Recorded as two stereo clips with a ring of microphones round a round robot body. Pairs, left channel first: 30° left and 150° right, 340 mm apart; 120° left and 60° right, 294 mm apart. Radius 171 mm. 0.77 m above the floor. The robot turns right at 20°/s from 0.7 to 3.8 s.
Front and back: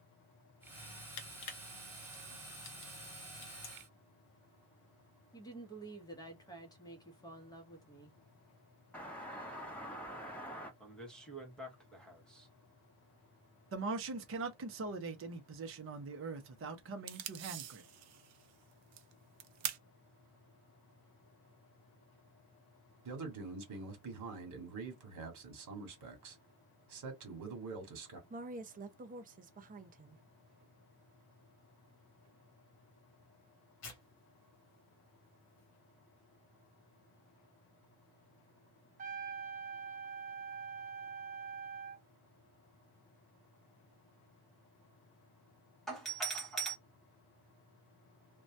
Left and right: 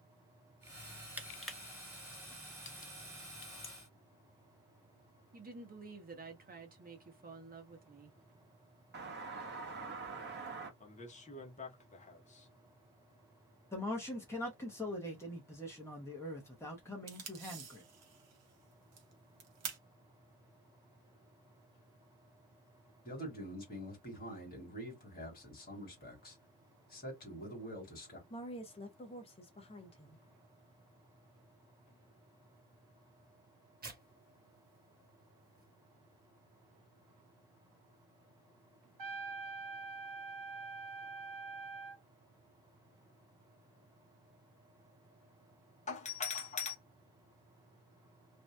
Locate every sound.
1.2 s crushing: 25° left, 0.9 m; by 3.7 s 75° left, 0.9 m
5.3 s a woman speaking: 40° right, 0.9 m
8.9 s a doorbell: 55° right, 1.0 m
10.8 s a man speaking: 115° left, 1.0 m
13.7 s a man speaking: 165° right, 0.7 m
17.1 s tape being pulled: 105° right, 0.5 m
23.1 s a man speaking: straight behind, 1.4 m
28.3 s a woman speaking: 170° left, 0.5 m
33.8 s tearing paper: 5° right, 1.2 m
39.0 s a trumpet: 85° right, 0.7 m
45.9 s a doorbell: 115° left, 0.9 m